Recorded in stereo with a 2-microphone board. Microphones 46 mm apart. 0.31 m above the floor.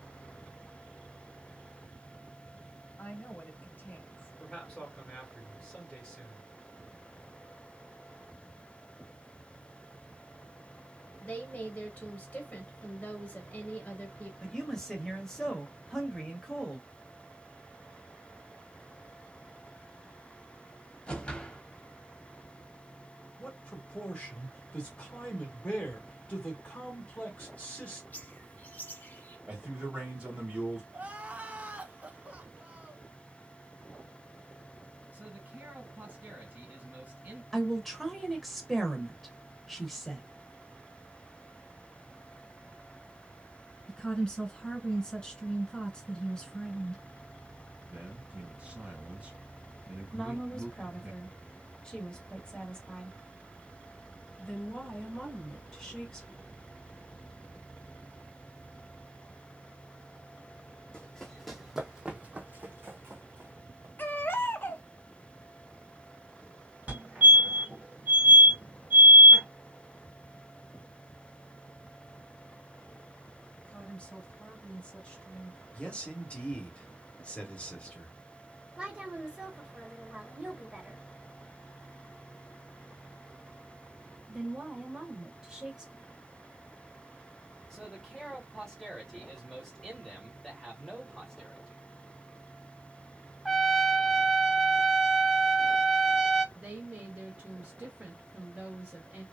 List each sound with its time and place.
3.0 s a woman speaking: 35° left (ahead or behind), 1.2 m
4.4 s a man speaking: 15° left (ahead or behind), 1.6 m
11.2 s a woman speaking: 30° left (ahead or behind), 1.2 m
14.4 s a man speaking: 10° left (ahead or behind), 1.0 m
21.1 s a whoosh: 25° left (ahead or behind), 0.8 m
23.4 s a man speaking: 20° left (ahead or behind), 1.3 m
28.1 s a bird: 40° left (ahead or behind), 0.7 m
29.5 s a man speaking: 25° right (ahead or behind), 1.1 m
30.9 s crying: 30° right (ahead or behind), 0.6 m
35.1 s a man speaking: 40° right (ahead or behind), 2 m
37.5 s a woman speaking: centre (ahead or behind), 0.9 m
43.9 s a woman speaking: 20° left (ahead or behind), 1.9 m
47.9 s a man speaking: 30° right (ahead or behind), 2.0 m
50.1 s a woman speaking: 15° left (ahead or behind), 1.1 m
54.4 s a woman speaking: 5° left (ahead or behind), 1.7 m
60.9 s running footsteps: 20° left (ahead or behind), 0.8 m; by 63.9 s 65° right (ahead or behind), 1.4 m
64.0 s a baby crying: 45° left (ahead or behind), 0.6 m
66.9 s a fire alarm: 35° right (ahead or behind), 2 m
73.6 s a woman speaking: 20° left (ahead or behind), 1.7 m
75.7 s a man speaking: 25° left (ahead or behind), 1.2 m
78.8 s a woman speaking: 20° right (ahead or behind), 1.5 m
84.3 s a woman speaking: 15° right (ahead or behind), 0.9 m
87.7 s a man speaking: 5° left (ahead or behind), 1.6 m
93.5 s a trumpet: centre (ahead or behind), 0.7 m
96.5 s a woman speaking: 30° right (ahead or behind), 1.0 m